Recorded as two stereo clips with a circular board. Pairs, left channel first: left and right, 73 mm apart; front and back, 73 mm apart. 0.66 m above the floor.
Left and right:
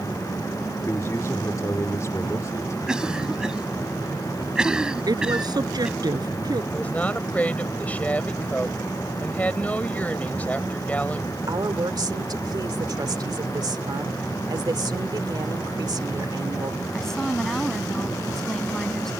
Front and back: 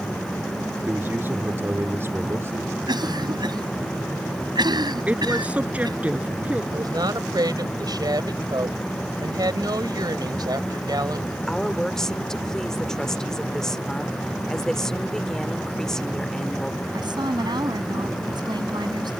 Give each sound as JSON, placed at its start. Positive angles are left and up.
{"t": 0.9, "sound": "a man speaking", "azimuth_deg": 125}
{"t": 2.9, "sound": "a cough", "azimuth_deg": -170}
{"t": 5.1, "sound": "a woman speaking", "azimuth_deg": -110}
{"t": 6.7, "sound": "a woman speaking", "azimuth_deg": 160}
{"t": 11.5, "sound": "a woman speaking", "azimuth_deg": -85}
{"t": 16.9, "sound": "a woman speaking", "azimuth_deg": 175}